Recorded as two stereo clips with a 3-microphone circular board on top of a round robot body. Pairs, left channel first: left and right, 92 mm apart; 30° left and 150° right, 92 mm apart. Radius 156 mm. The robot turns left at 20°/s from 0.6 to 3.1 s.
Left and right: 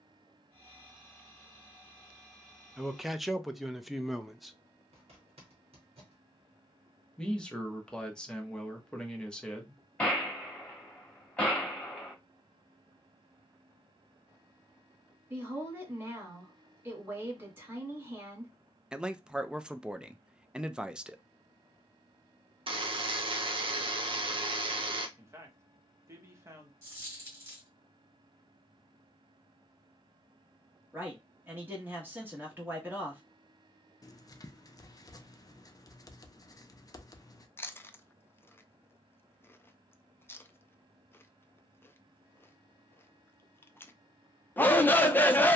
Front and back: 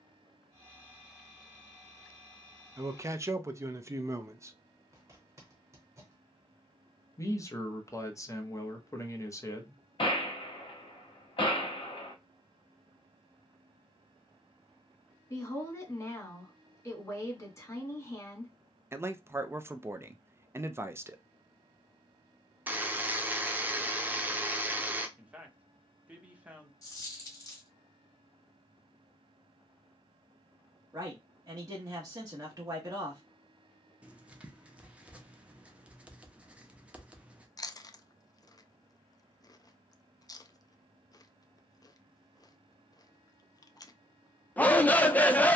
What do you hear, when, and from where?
2.8 s a man speaking: 170° right, 0.6 m; by 4.6 s straight behind, 0.6 m
4.9 s a zipper: 95° right, 0.8 m
7.2 s a man speaking: 15° left, 0.9 m
10.0 s a gunshot: 15° left, 1.3 m
15.3 s a woman speaking: 25° right, 1.7 m
18.9 s a man speaking: 160° right, 0.5 m
22.7 s a buzzer: 80° right, 0.8 m
25.2 s a man speaking: 90° right, 1.1 m
26.8 s a dropped coin: 25° right, 1.4 m
30.9 s a man speaking: 145° right, 1.1 m
34.0 s writing: 135° left, 0.6 m
37.6 s chewing: 40° left, 0.5 m
44.6 s a shout: 70° left, 0.7 m